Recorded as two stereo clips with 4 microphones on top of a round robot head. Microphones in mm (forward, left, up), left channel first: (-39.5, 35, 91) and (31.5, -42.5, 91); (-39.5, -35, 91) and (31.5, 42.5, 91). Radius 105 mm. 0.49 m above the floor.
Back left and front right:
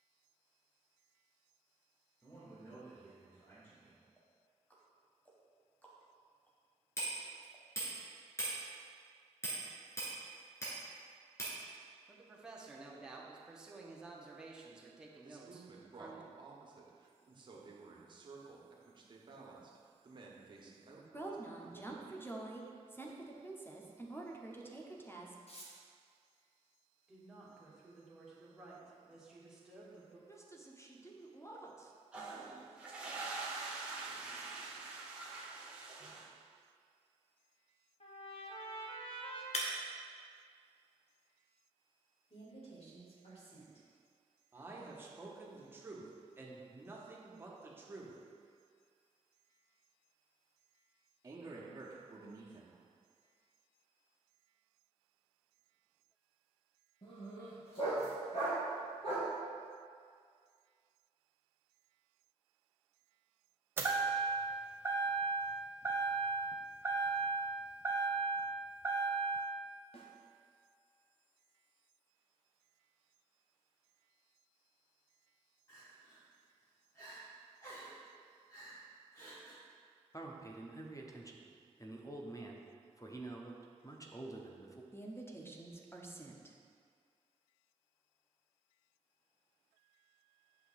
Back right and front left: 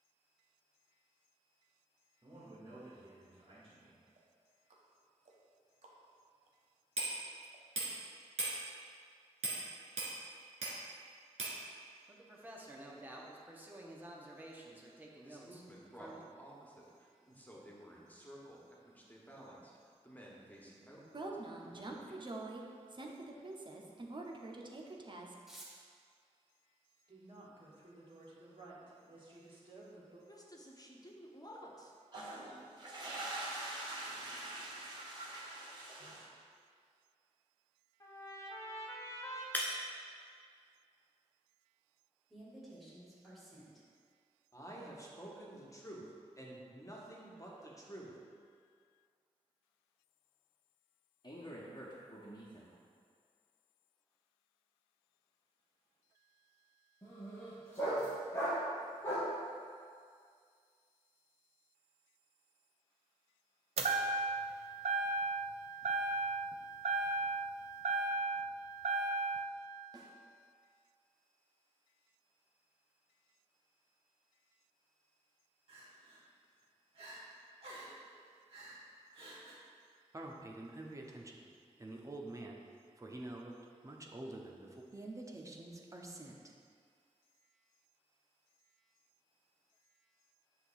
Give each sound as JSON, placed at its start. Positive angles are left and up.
{"t": 2.2, "sound": "a man speaking", "azimuth_deg": 80, "distance_m": 2.5}
{"t": 4.2, "sound": "ticking", "azimuth_deg": 55, "distance_m": 1.0}
{"t": 7.0, "sound": "hammering", "azimuth_deg": 65, "distance_m": 2.0}
{"t": 12.1, "sound": "a man speaking", "azimuth_deg": 20, "distance_m": 1.2}
{"t": 15.2, "sound": "a woman speaking", "azimuth_deg": -60, "distance_m": 1.5}
{"t": 21.1, "sound": "a woman speaking", "azimuth_deg": 70, "distance_m": 1.0}
{"t": 25.5, "sound": "tearing paper", "azimuth_deg": 135, "distance_m": 1.3}
{"t": 27.1, "sound": "a woman speaking", "azimuth_deg": 35, "distance_m": 2.0}
{"t": 30.3, "sound": "a woman speaking", "azimuth_deg": -175, "distance_m": 1.1}
{"t": 32.1, "sound": "a toilet flushing", "azimuth_deg": 25, "distance_m": 1.9}
{"t": 38.0, "sound": "a trumpet", "azimuth_deg": 165, "distance_m": 0.8}
{"t": 39.5, "sound": "breaking glass", "azimuth_deg": 155, "distance_m": 0.8}
{"t": 42.3, "sound": "a woman speaking", "azimuth_deg": 140, "distance_m": 3.0}
{"t": 44.5, "sound": "a man speaking", "azimuth_deg": -100, "distance_m": 1.5}
{"t": 51.2, "sound": "a man speaking", "azimuth_deg": -100, "distance_m": 1.1}
{"t": 57.0, "sound": "a dog barking", "azimuth_deg": 160, "distance_m": 2.5}
{"t": 63.8, "sound": "a chime", "azimuth_deg": 20, "distance_m": 0.5}
{"t": 69.9, "sound": "a snare drum", "azimuth_deg": 100, "distance_m": 1.2}
{"t": 75.7, "sound": "crying", "azimuth_deg": 75, "distance_m": 3.0}
{"t": 80.1, "sound": "a man speaking", "azimuth_deg": 90, "distance_m": 1.0}
{"t": 84.9, "sound": "a woman speaking", "azimuth_deg": 80, "distance_m": 0.9}